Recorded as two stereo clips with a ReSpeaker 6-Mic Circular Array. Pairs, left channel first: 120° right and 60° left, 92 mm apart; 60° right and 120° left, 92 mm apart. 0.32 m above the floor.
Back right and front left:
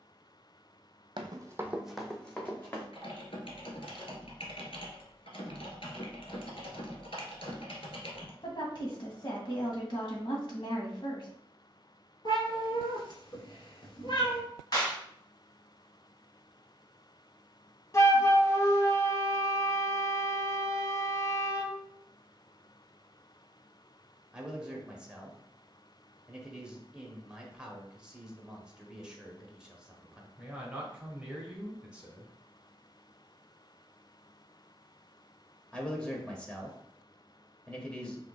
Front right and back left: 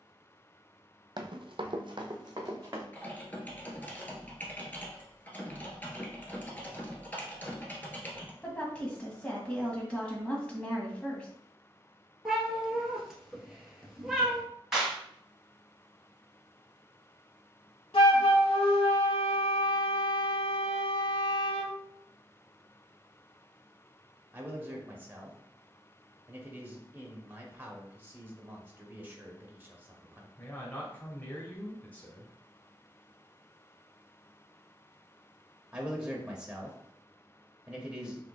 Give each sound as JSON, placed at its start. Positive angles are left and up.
{"t": 1.2, "sound": "running footsteps", "azimuth_deg": 85, "distance_m": 0.7}
{"t": 2.9, "sound": "typing on a keyboard", "azimuth_deg": -130, "distance_m": 1.0}
{"t": 8.4, "sound": "a woman speaking", "azimuth_deg": -135, "distance_m": 1.7}
{"t": 12.2, "sound": "a cat meowing", "azimuth_deg": -155, "distance_m": 1.2}
{"t": 14.7, "sound": "a clap", "azimuth_deg": -150, "distance_m": 1.8}
{"t": 17.9, "sound": "a flute", "azimuth_deg": -65, "distance_m": 0.6}
{"t": 24.3, "sound": "a man speaking", "azimuth_deg": 125, "distance_m": 0.9}
{"t": 30.4, "sound": "a man speaking", "azimuth_deg": -5, "distance_m": 1.0}
{"t": 35.7, "sound": "a man speaking", "azimuth_deg": 180, "distance_m": 1.0}